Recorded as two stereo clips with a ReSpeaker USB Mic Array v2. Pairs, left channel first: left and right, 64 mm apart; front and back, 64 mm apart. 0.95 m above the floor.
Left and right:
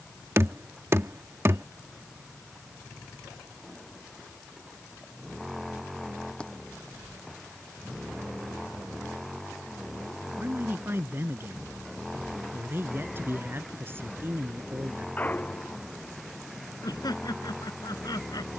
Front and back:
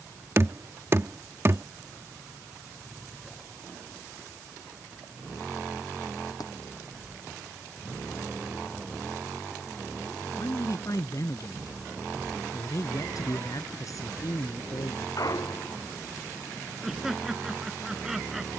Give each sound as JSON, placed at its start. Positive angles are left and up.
{"t": 0.4, "sound": "knocking", "azimuth_deg": -135}
{"t": 6.4, "sound": "a thud", "azimuth_deg": 15}
{"t": 10.4, "sound": "a man speaking", "azimuth_deg": -35}
{"t": 15.2, "sound": "a clunk", "azimuth_deg": 25}
{"t": 16.8, "sound": "laughter", "azimuth_deg": 95}